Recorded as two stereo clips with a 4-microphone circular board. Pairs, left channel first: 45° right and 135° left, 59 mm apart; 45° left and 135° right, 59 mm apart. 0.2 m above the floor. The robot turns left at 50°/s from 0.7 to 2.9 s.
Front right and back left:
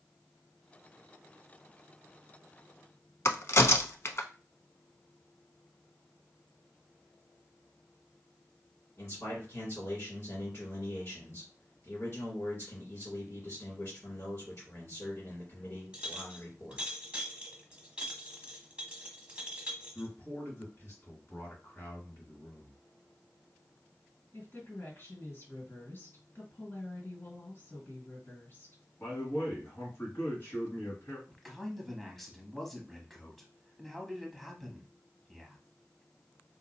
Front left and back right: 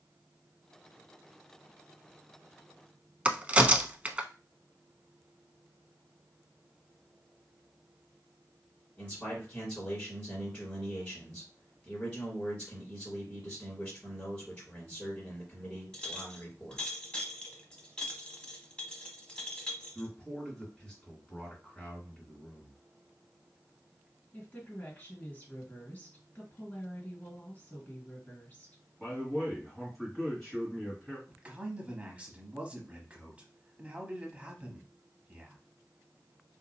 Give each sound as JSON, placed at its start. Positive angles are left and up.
{"t": 3.2, "sound": "a crack", "azimuth_deg": -70, "distance_m": 0.5}
{"t": 9.0, "sound": "a man speaking", "azimuth_deg": -25, "distance_m": 2.0}
{"t": 15.9, "sound": "a clink", "azimuth_deg": 90, "distance_m": 1.0}
{"t": 19.9, "sound": "a man speaking", "azimuth_deg": -25, "distance_m": 2.5}
{"t": 24.3, "sound": "a woman speaking", "azimuth_deg": -10, "distance_m": 2.5}
{"t": 29.0, "sound": "a man speaking", "azimuth_deg": -40, "distance_m": 1.9}
{"t": 31.3, "sound": "a man speaking", "azimuth_deg": -125, "distance_m": 1.0}